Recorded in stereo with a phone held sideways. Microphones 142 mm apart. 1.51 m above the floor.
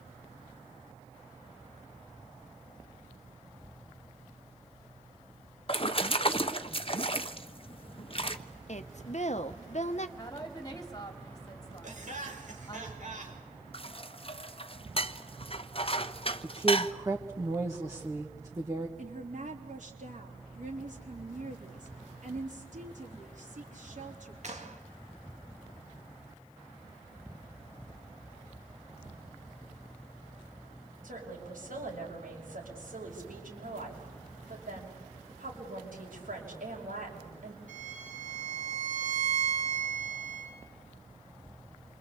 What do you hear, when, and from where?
5.7 s a splash: 40° left (ahead or behind), 1.1 m
8.7 s a woman speaking: 55° left (ahead or behind), 1.1 m
10.2 s a woman speaking: 25° left (ahead or behind), 3 m
11.8 s laughter: 60° right (ahead or behind), 5 m
13.7 s dishes clattering: 40° left (ahead or behind), 0.9 m
16.4 s a woman speaking: 25° right (ahead or behind), 1.4 m
19.0 s a woman speaking: 65° right (ahead or behind), 4 m
24.4 s a clap: 55° right (ahead or behind), 2.5 m
31.0 s a woman speaking: 80° right, 6 m
37.7 s a violin: 65° right (ahead or behind), 10 m